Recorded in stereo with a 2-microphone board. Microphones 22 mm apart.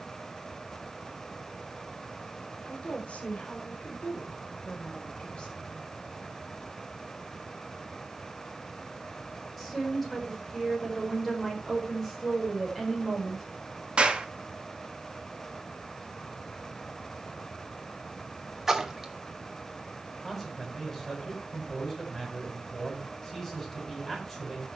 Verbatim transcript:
I don't see how I can do it when I'm pierced. Soon Twice feared that the window might open slowly at any moment. Consequently, a subject composed of matter and form ceases to be actually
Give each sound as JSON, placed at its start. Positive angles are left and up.
{"t": 2.6, "sound": "a woman speaking", "side_deg": 70, "distance_m": 3.5}
{"t": 9.6, "sound": "a woman speaking", "side_deg": 0, "distance_m": 5.0}
{"t": 14.0, "sound": "a clap", "side_deg": -50, "distance_m": 1.9}
{"t": 18.7, "sound": "a splash", "side_deg": -15, "distance_m": 1.6}
{"t": 20.2, "sound": "a man speaking", "side_deg": 10, "distance_m": 7.0}